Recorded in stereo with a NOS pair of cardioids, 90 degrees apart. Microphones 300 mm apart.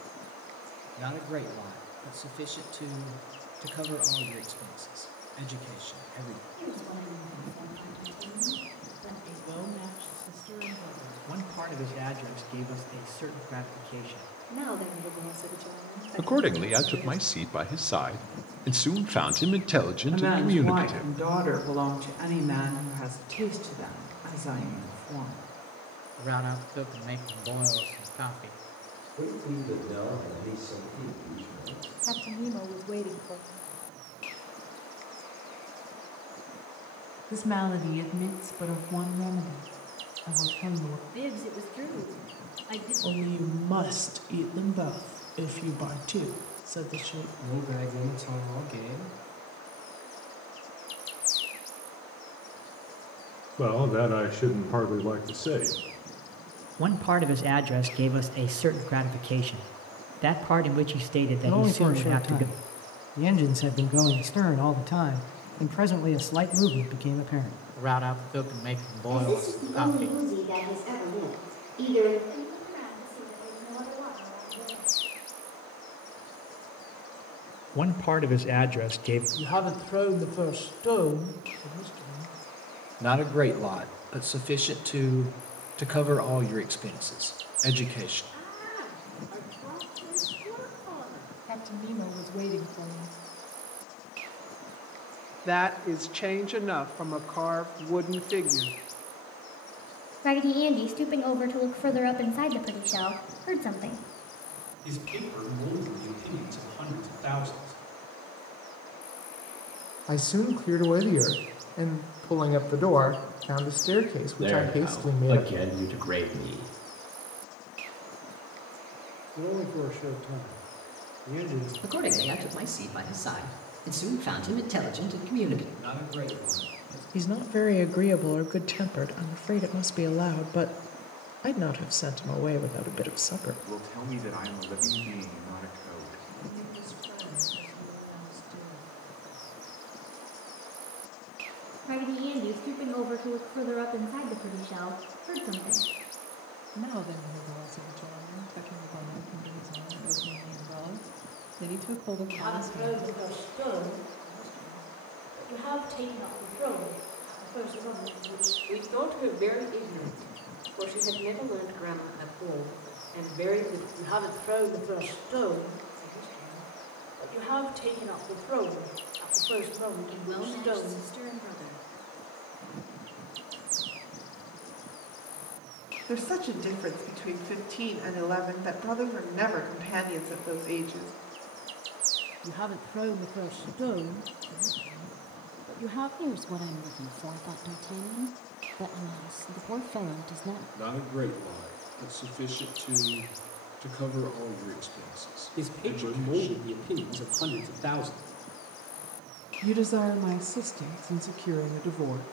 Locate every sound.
1.0 s a man speaking: 40° right, 1.1 m
6.6 s a woman speaking: 65° right, 6 m
9.2 s a woman speaking: 65° right, 1.5 m
11.3 s a man speaking: 50° right, 1.9 m
14.5 s a woman speaking: 65° right, 3.5 m
16.2 s a man speaking: 5° right, 0.6 m
20.1 s a woman speaking: 65° right, 2.5 m
26.2 s a man speaking: 35° right, 0.9 m
29.2 s a man speaking: 50° right, 4 m
32.1 s a woman speaking: 10° left, 1.1 m
37.3 s a woman speaking: 10° left, 1.7 m
41.1 s a woman speaking: 50° right, 2.0 m
43.0 s a woman speaking: 25° right, 1.5 m
47.4 s a man speaking: 30° right, 2.5 m
53.6 s a man speaking: straight ahead, 1.0 m
56.8 s a man speaking: 50° right, 0.7 m
61.5 s a man speaking: 60° left, 0.8 m
67.8 s a man speaking: straight ahead, 1.3 m
69.1 s a woman speaking: 65° right, 3.5 m
72.3 s a woman speaking: 50° right, 4 m
77.8 s a man speaking: 30° left, 0.6 m
79.4 s a woman speaking: 15° left, 1.4 m
83.0 s a man speaking: 5° right, 1.0 m
88.3 s a woman speaking: 60° right, 3.5 m
91.5 s a woman speaking: 30° left, 1.4 m
95.5 s a woman speaking: 5° right, 0.7 m
100.2 s a woman speaking: 30° left, 1.2 m
104.8 s a man speaking: 65° right, 6 m
110.1 s a man speaking: 15° left, 0.8 m
114.4 s a man speaking: 15° right, 1.3 m
119.3 s a man speaking: 50° right, 3 m
121.8 s a man speaking: 70° right, 2 m
125.8 s a man speaking: 55° right, 5 m
127.1 s a woman speaking: 30° left, 0.8 m
133.6 s a man speaking: 55° right, 2.5 m
136.4 s a woman speaking: 55° right, 5 m
141.9 s a woman speaking: 65° right, 1.9 m
146.8 s a woman speaking: 20° right, 1.2 m
152.3 s a woman speaking: 70° right, 5.5 m
158.7 s a woman speaking: 60° right, 4.5 m
164.0 s a woman speaking: 55° right, 4.5 m
170.1 s a woman speaking: 60° right, 3 m
176.1 s a woman speaking: 50° right, 2.5 m
182.4 s a woman speaking: 35° right, 0.5 m
186.2 s a woman speaking: 15° right, 0.6 m
190.8 s a man speaking: 55° right, 2.5 m
195.6 s a man speaking: 45° right, 2.5 m
199.6 s a woman speaking: 55° right, 0.7 m